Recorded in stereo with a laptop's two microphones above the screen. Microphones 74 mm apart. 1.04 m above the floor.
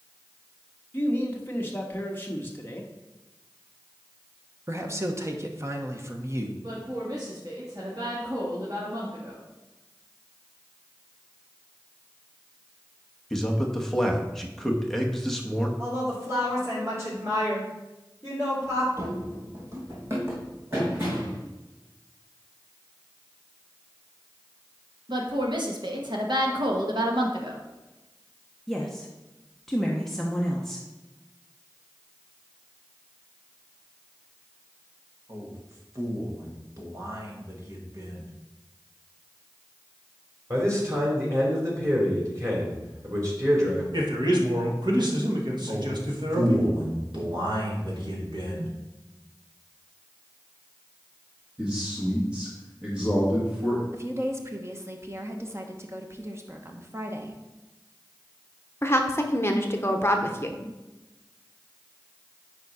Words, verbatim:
Do you mean to finish that pair of shoes today? Perhaps he'll take it finally from you. But poor Missus Bates had a bad cold about a month ago. She's up at the flat. She cooked eggs this morning. Although the flowers I much admire. You know, Pop. But poor Missus Bates had a bad cold about a month ago. Yes, to marry someone else. Oh, fool and blind that he had been. By this time, the end of the period came, at which Deirdre... If there is moral criticism against oh, suggestive therapy... fool and blind that he had been. His sweets, exalted for... A few days previously, Pierre had decided to go to Petersburg on the Friday. Perhaps I can manage to go abroad with you.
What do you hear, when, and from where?
0.9 s a man speaking: 25° left (ahead or behind), 1.0 m
4.7 s a man speaking: 35° right (ahead or behind), 1.0 m
6.6 s a woman speaking: 55° right (ahead or behind), 2 m
13.3 s a man speaking: 5° left (ahead or behind), 0.8 m
15.8 s a woman speaking: 40° right (ahead or behind), 3.5 m
19.0 s running footsteps: 35° right (ahead or behind), 1.3 m; by 21.4 s 30° right (ahead or behind), 4.5 m
25.1 s a woman speaking: 70° right (ahead or behind), 1.3 m
28.7 s a woman speaking: 5° left (ahead or behind), 0.8 m
35.3 s a man speaking: 40° right (ahead or behind), 1.5 m
40.5 s a man speaking: 40° right (ahead or behind), 3.5 m
43.9 s a man speaking: 65° right (ahead or behind), 1.7 m
45.7 s a man speaking: 80° right, 3 m
51.6 s a man speaking: 10° right (ahead or behind), 1.7 m
53.9 s a woman speaking: 35° right (ahead or behind), 1.0 m
58.8 s a woman speaking: 30° left (ahead or behind), 0.8 m